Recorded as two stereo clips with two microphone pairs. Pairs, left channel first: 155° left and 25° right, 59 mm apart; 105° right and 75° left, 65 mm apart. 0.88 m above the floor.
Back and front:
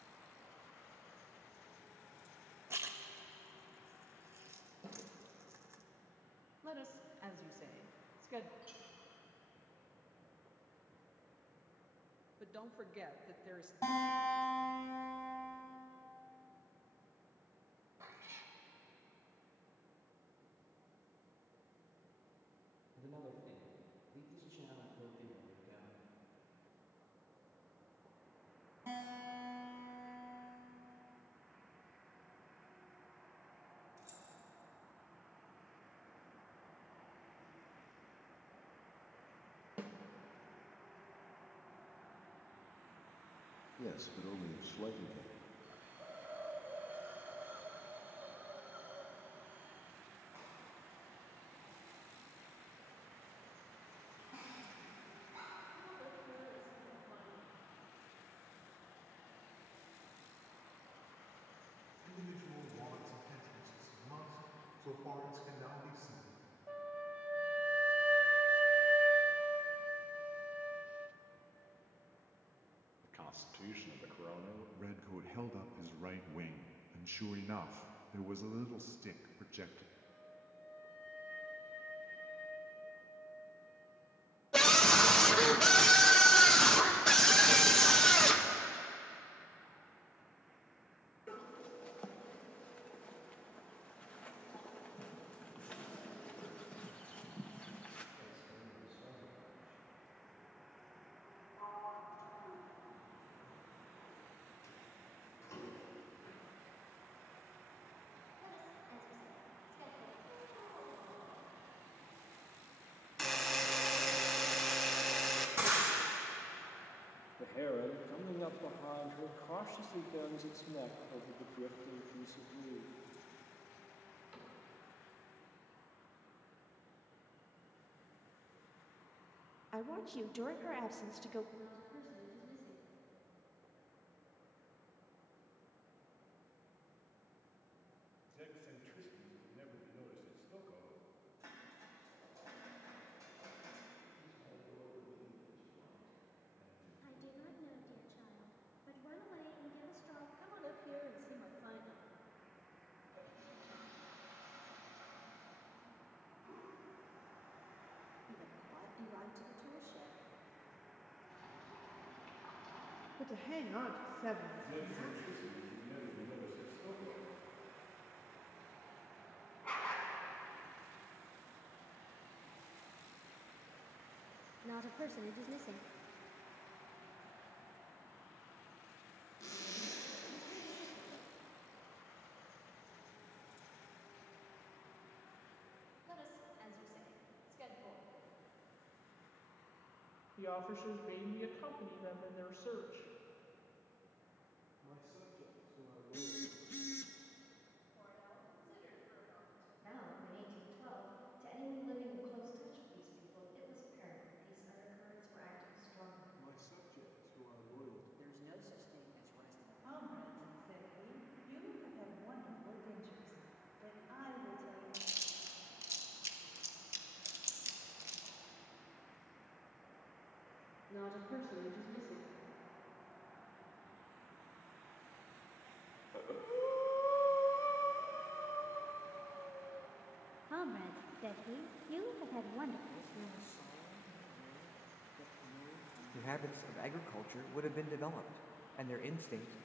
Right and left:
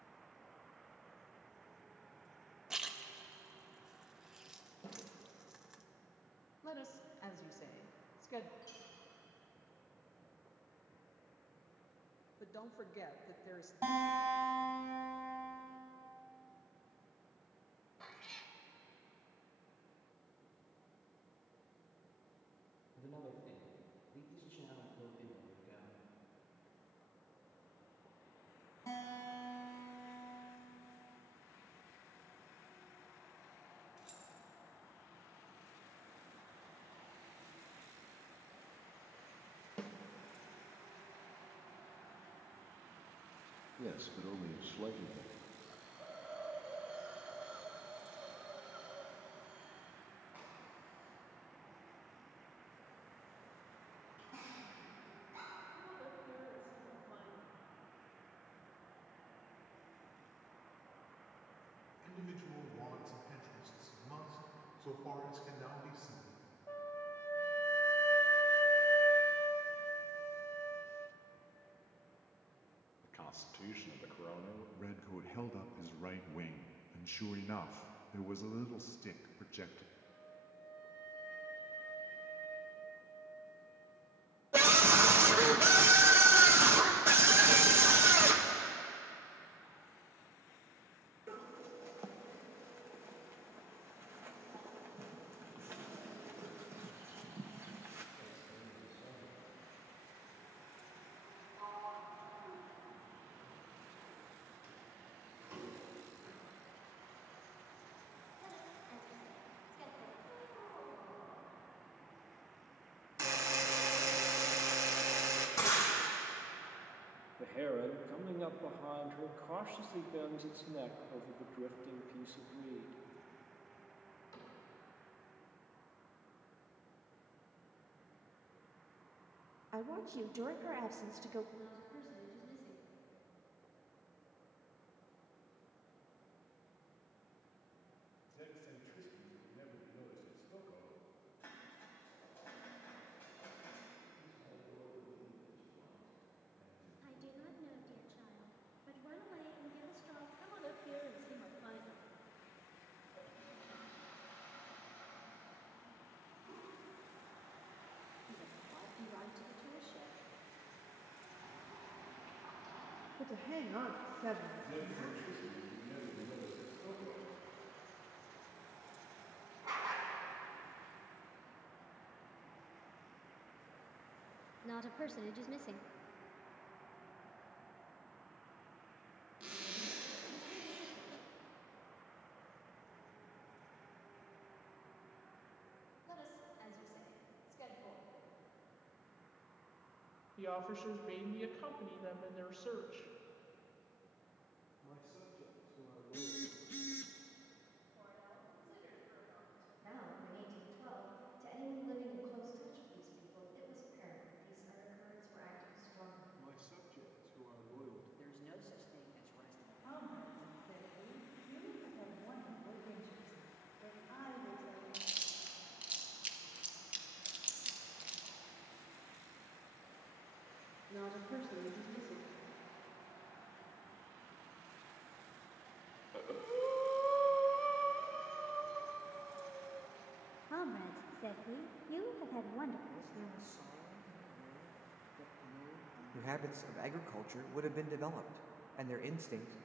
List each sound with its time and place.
2.7 s a splash: 5° right, 0.6 m
4.8 s a snare drum: 45° right, 5 m
6.6 s a woman speaking: 70° right, 0.7 m
8.6 s a clink: 85° right, 4.5 m
12.4 s a woman speaking: 95° right, 0.8 m
13.8 s a guitar: 120° left, 3 m
18.0 s a cat meowing: 25° right, 0.9 m
23.0 s a man speaking: 40° right, 4 m
28.9 s a guitar: 70° right, 2.5 m
34.0 s keys jangling: 5° right, 1.5 m
39.8 s a snare drum: 45° right, 1.0 m
43.8 s a man speaking: 130° left, 0.9 m
45.6 s a hiss: 10° left, 0.8 m
50.3 s a crack: 15° left, 6 m
54.3 s a giggle: 30° left, 6 m
55.7 s a woman speaking: 15° left, 3 m
62.0 s a man speaking: straight ahead, 3 m
66.7 s a flute: 80° right, 0.5 m
73.0 s a man speaking: 65° right, 1.1 m
74.8 s a man speaking: 60° right, 0.6 m
79.9 s a flute: 90° right, 6.5 m
84.5 s a scream: 80° left, 0.8 m
91.3 s a bird: 95° left, 1.1 m
98.1 s a man speaking: 80° right, 4 m
101.6 s a sliding door: 120° left, 2 m
108.4 s a woman speaking: straight ahead, 3 m
110.2 s a squeak: 15° right, 2.5 m
113.2 s a buzzer: 70° left, 1.2 m
115.6 s breaking glass: 65° right, 4.5 m
117.4 s a man speaking: 135° left, 1.1 m
124.3 s a cupboard door: 85° right, 3 m
129.7 s a woman speaking: 65° left, 0.9 m
131.6 s a woman speaking: 25° right, 6.5 m
138.3 s a man speaking: 90° right, 3 m
141.4 s dishes clattering: 45° right, 3.5 m
144.0 s a man speaking: 55° left, 3.5 m
147.0 s a woman speaking: 120° left, 1.8 m
150.4 s a woman speaking: 30° right, 1.7 m
153.1 s a toilet flushing: 45° right, 2 m
156.4 s a toilet flushing: 35° left, 3 m
158.3 s a woman speaking: 5° left, 2 m
161.3 s boiling: 75° left, 3 m
163.2 s a woman speaking: 65° left, 0.8 m
164.6 s a man speaking: 15° left, 6 m
169.6 s a dog barking: 85° left, 3 m
174.6 s a woman speaking: 30° right, 0.5 m
179.4 s a zipper: 145° left, 1.1 m
186.1 s a woman speaking: 70° right, 3 m
190.4 s a woman speaking: 170° left, 1.4 m
194.8 s a man speaking: 40° right, 1.9 m
196.1 s a phone buzzing: 160° right, 0.7 m
197.9 s a woman speaking: 95° left, 5.5 m
199.8 s a woman speaking: 45° left, 5.5 m
206.4 s a man speaking: 145° left, 1.8 m
208.2 s a man speaking: 35° right, 2 m
209.8 s a woman speaking: 55° right, 4 m
214.9 s chewing: 10° left, 1.0 m
220.9 s a woman speaking: 115° left, 1.9 m
226.1 s breathing: straight behind, 0.8 m
230.5 s a woman speaking: 75° right, 0.8 m
232.9 s a woman speaking: 120° left, 1.4 m
236.1 s a man speaking: 110° left, 0.6 m